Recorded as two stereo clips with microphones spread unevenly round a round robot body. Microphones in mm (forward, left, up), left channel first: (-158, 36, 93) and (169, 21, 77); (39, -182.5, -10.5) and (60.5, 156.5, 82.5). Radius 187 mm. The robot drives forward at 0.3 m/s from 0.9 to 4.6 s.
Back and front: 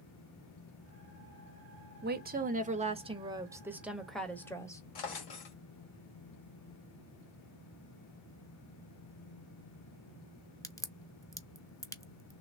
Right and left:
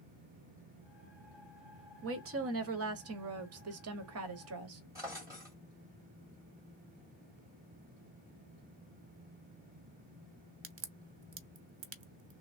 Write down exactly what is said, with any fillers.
Wait till in everlasting robes this democrat is dressed.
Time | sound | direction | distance
2.0 | a woman speaking | 35° left | 1.3 m
5.0 | a drawer | 170° left | 1.6 m
10.6 | a crack | 105° left | 1.0 m